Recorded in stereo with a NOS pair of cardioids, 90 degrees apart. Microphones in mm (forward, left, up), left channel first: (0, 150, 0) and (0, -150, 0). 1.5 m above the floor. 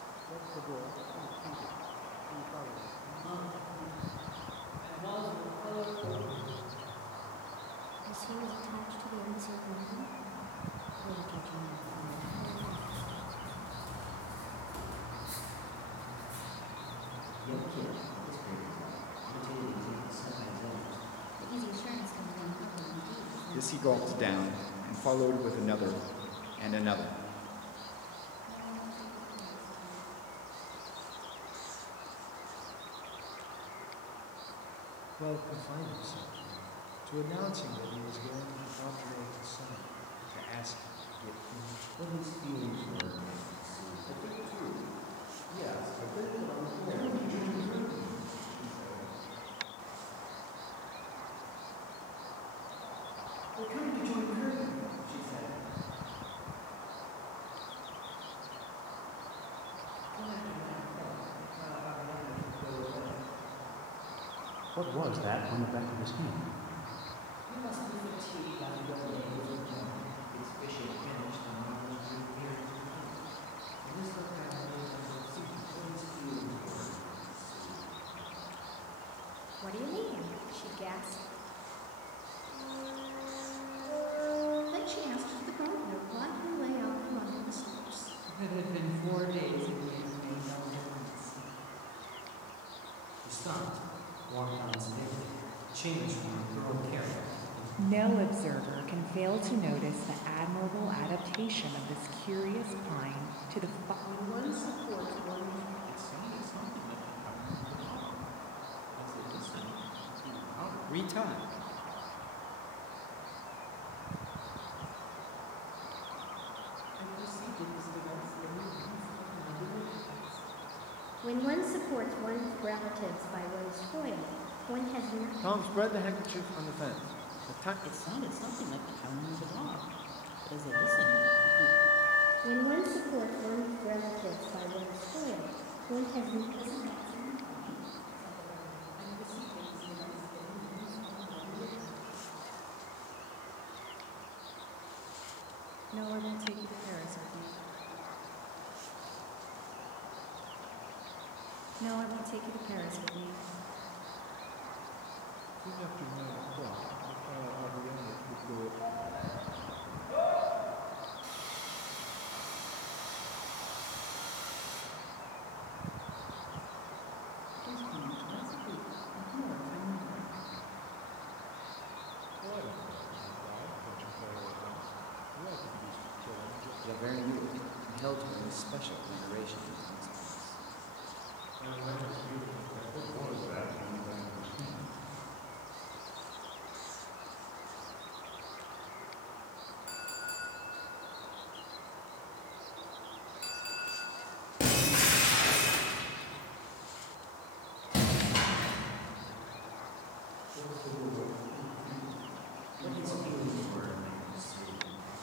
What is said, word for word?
As he was attached to the encircling room, they were catching him from the young kid is very the easy assurance comes from public indeed. This he gulped down and followed with another and another. Well, confined himself to announcing that he was going to operate the sun, to ask if what his feelings were. I think it's true. Yes, I think that I'm We're coming to join Kirby, she said. What was that on the back of his hand? You must be fatigued after your day was done. It's fishing finished and one was prepared to come. And this the family has seen what his feelings were. What do you mean? She gasped. Then she asked the gardener why he lay out from under the stars. It had been four days and he had made no difference. He stopped. Walked on his face, changed from a girl character. No observer can fail to notice the admirable adaptation of this curious pine to the fo- When one supports one, it's saying something that happens to the power. As they listen to the power. Retime. I perceived it as the best When one supports one's relatives by one's toil, one has not... Tom spread the handkerchief on the fence. The tuck it sounded something like the howling of a dog. As they listened... When one supports one's relatives by one's toil, one has not... No, we're going to take you to Paris, I think. No, I won't take you to Paris with me. Soon after nine o'clock, I thought Adriana would go up. Please come to us, please. No, I'm fine. Well, I don't know. Don't you play all at once? You like to be used to killing just... Laverne knew it and held her in special veneration. What was that? What is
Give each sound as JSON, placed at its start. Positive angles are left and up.
{"t": 0.3, "sound": "a man speaking", "azimuth_deg": 0, "distance_m": 0.5}
{"t": 3.0, "sound": "a man speaking", "azimuth_deg": 15, "distance_m": 1.8}
{"t": 6.0, "sound": "tapping", "azimuth_deg": 5, "distance_m": 2.5}
{"t": 8.1, "sound": "a woman speaking", "azimuth_deg": -65, "distance_m": 0.6}
{"t": 11.8, "sound": "writing", "azimuth_deg": -35, "distance_m": 2.5}
{"t": 17.4, "sound": "a man speaking", "azimuth_deg": 70, "distance_m": 1.0}
{"t": 21.4, "sound": "a woman speaking", "azimuth_deg": 30, "distance_m": 0.9}
{"t": 23.5, "sound": "a man speaking", "azimuth_deg": 45, "distance_m": 0.5}
{"t": 28.5, "sound": "a woman speaking", "azimuth_deg": -70, "distance_m": 1.0}
{"t": 35.2, "sound": "a man speaking", "azimuth_deg": 35, "distance_m": 0.7}
{"t": 42.0, "sound": "a man speaking", "azimuth_deg": -20, "distance_m": 0.9}
{"t": 44.1, "sound": "a man speaking", "azimuth_deg": 25, "distance_m": 1.1}
{"t": 46.7, "sound": "a man speaking", "azimuth_deg": -50, "distance_m": 3.0}
{"t": 53.6, "sound": "a man speaking", "azimuth_deg": 5, "distance_m": 2.5}
{"t": 60.1, "sound": "a man speaking", "azimuth_deg": -20, "distance_m": 1.9}
{"t": 64.8, "sound": "a man speaking", "azimuth_deg": -15, "distance_m": 0.8}
{"t": 67.5, "sound": "a man speaking", "azimuth_deg": 15, "distance_m": 2.5}
{"t": 70.3, "sound": "a man speaking", "azimuth_deg": 65, "distance_m": 1.1}
{"t": 75.7, "sound": "a man speaking", "azimuth_deg": 35, "distance_m": 2.0}
{"t": 79.6, "sound": "a woman speaking", "azimuth_deg": 0, "distance_m": 0.9}
{"t": 82.5, "sound": "a flute", "azimuth_deg": -15, "distance_m": 2.5}
{"t": 84.7, "sound": "a woman speaking", "azimuth_deg": -40, "distance_m": 1.0}
{"t": 88.3, "sound": "a woman speaking", "azimuth_deg": -60, "distance_m": 1.1}
{"t": 93.2, "sound": "a man speaking", "azimuth_deg": -60, "distance_m": 1.3}
{"t": 97.8, "sound": "a woman speaking", "azimuth_deg": -30, "distance_m": 0.5}
{"t": 104.0, "sound": "a woman speaking", "azimuth_deg": 15, "distance_m": 1.1}
{"t": 105.9, "sound": "a man speaking", "azimuth_deg": -70, "distance_m": 0.9}
{"t": 110.9, "sound": "a man speaking", "azimuth_deg": 55, "distance_m": 0.5}
{"t": 117.0, "sound": "a woman speaking", "azimuth_deg": 40, "distance_m": 1.5}
{"t": 121.2, "sound": "a woman speaking", "azimuth_deg": -5, "distance_m": 0.6}
{"t": 125.4, "sound": "a man speaking", "azimuth_deg": 5, "distance_m": 0.5}
{"t": 127.8, "sound": "a man speaking", "azimuth_deg": 20, "distance_m": 0.8}
{"t": 130.7, "sound": "a flute", "azimuth_deg": -40, "distance_m": 2.5}
{"t": 132.4, "sound": "a woman speaking", "azimuth_deg": -25, "distance_m": 0.6}
{"t": 136.5, "sound": "a woman speaking", "azimuth_deg": -30, "distance_m": 2.0}
{"t": 139.0, "sound": "a woman speaking", "azimuth_deg": 5, "distance_m": 1.8}
{"t": 145.9, "sound": "a woman speaking", "azimuth_deg": -40, "distance_m": 0.6}
{"t": 151.8, "sound": "a woman speaking", "azimuth_deg": -50, "distance_m": 0.6}
{"t": 155.6, "sound": "a man speaking", "azimuth_deg": -25, "distance_m": 0.5}
{"t": 158.8, "sound": "a shout", "azimuth_deg": 30, "distance_m": 1.7}
{"t": 161.2, "sound": "sawing", "azimuth_deg": -55, "distance_m": 2.0}
{"t": 167.6, "sound": "a woman speaking", "azimuth_deg": 35, "distance_m": 0.9}
{"t": 172.4, "sound": "a man speaking", "azimuth_deg": -30, "distance_m": 0.6}
{"t": 176.8, "sound": "a man speaking", "azimuth_deg": -60, "distance_m": 0.6}
{"t": 181.6, "sound": "a man speaking", "azimuth_deg": -35, "distance_m": 2.5}
{"t": 182.9, "sound": "a man speaking", "azimuth_deg": 5, "distance_m": 1.6}
{"t": 189.9, "sound": "a clink", "azimuth_deg": 5, "distance_m": 1.7}
{"t": 194.6, "sound": "breaking glass", "azimuth_deg": 25, "distance_m": 1.8}
{"t": 200.6, "sound": "a man speaking", "azimuth_deg": -15, "distance_m": 2.0}
{"t": 202.8, "sound": "a man speaking", "azimuth_deg": -60, "distance_m": 1.3}